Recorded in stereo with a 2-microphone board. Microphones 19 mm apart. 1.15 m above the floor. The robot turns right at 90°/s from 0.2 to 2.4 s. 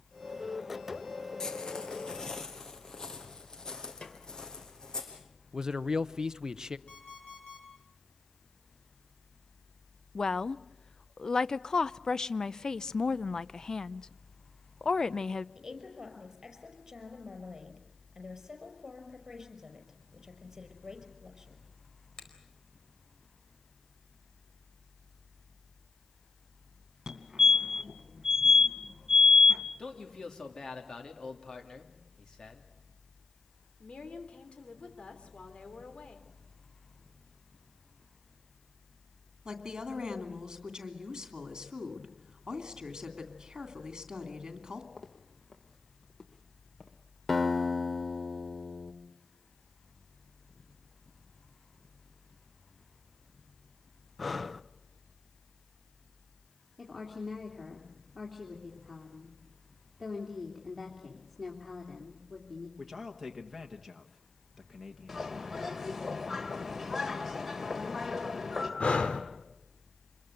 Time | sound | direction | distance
1.4 | footsteps | 35° left (ahead or behind) | 1.3 m
4.0 | a snare drum | 60° left (ahead or behind) | 1.8 m
5.5 | a man speaking | 35° right (ahead or behind) | 0.7 m
6.9 | an alarm clock | 75° left (ahead or behind) | 8.5 m
10.2 | a woman speaking | 35° left (ahead or behind) | 0.5 m
15.6 | a woman speaking | 25° right (ahead or behind) | 5 m
22.2 | a finger snap | 40° left (ahead or behind) | 4.5 m
27.1 | a fire alarm | 30° right (ahead or behind) | 2 m
29.8 | a man speaking | 40° left (ahead or behind) | 3 m
33.8 | a woman speaking | 70° left (ahead or behind) | 3 m
39.5 | a woman speaking | 35° right (ahead or behind) | 3 m
45.0 | footsteps | 20° left (ahead or behind) | 2.5 m
47.3 | a guitar | 10° left (ahead or behind) | 1.7 m
54.2 | breathing | 5° left (ahead or behind) | 0.6 m
56.8 | a woman speaking | centre (ahead or behind) | 3 m
62.8 | a man speaking | centre (ahead or behind) | 1.4 m
65.1 | a bird | 5° right (ahead or behind) | 2.5 m
68.8 | breathing | 80° left | 1.8 m